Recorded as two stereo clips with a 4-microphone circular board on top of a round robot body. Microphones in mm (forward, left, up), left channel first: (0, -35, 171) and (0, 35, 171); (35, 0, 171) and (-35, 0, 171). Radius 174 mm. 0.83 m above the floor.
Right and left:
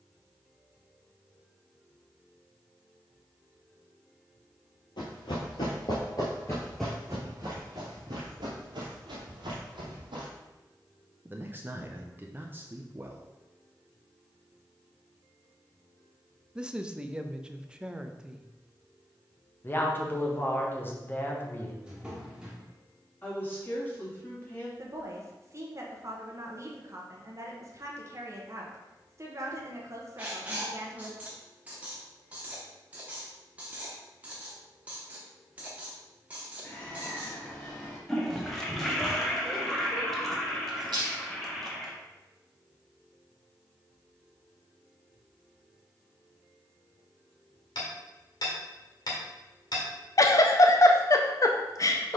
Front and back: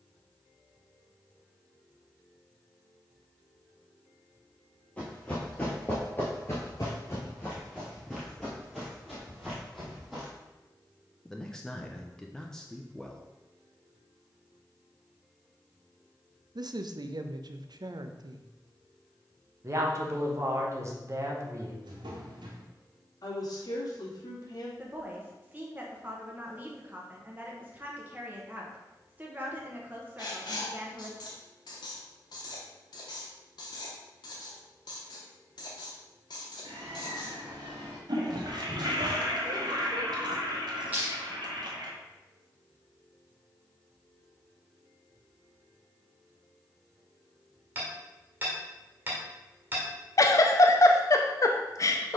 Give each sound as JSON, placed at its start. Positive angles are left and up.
{"t": 5.0, "sound": "running footsteps", "azimuth_deg": -75, "distance_m": 1.2}
{"t": 11.2, "sound": "a man speaking", "azimuth_deg": 75, "distance_m": 0.8}
{"t": 16.6, "sound": "a man speaking", "azimuth_deg": 165, "distance_m": 0.6}
{"t": 19.6, "sound": "a woman speaking", "azimuth_deg": -145, "distance_m": 1.4}
{"t": 21.8, "sound": "a drawer", "azimuth_deg": 170, "distance_m": 1.0}
{"t": 23.2, "sound": "a woman speaking", "azimuth_deg": -25, "distance_m": 2.5}
{"t": 24.8, "sound": "a woman speaking", "azimuth_deg": 120, "distance_m": 1.3}
{"t": 30.2, "sound": "writing", "azimuth_deg": 20, "distance_m": 0.7}
{"t": 36.6, "sound": "a bird", "azimuth_deg": -165, "distance_m": 1.6}
{"t": 38.1, "sound": "a toilet flushing", "azimuth_deg": -175, "distance_m": 1.4}
{"t": 40.9, "sound": "crushing", "azimuth_deg": 110, "distance_m": 0.9}
{"t": 47.8, "sound": "hammering", "azimuth_deg": -115, "distance_m": 1.9}
{"t": 50.2, "sound": "a giggle", "azimuth_deg": -45, "distance_m": 0.5}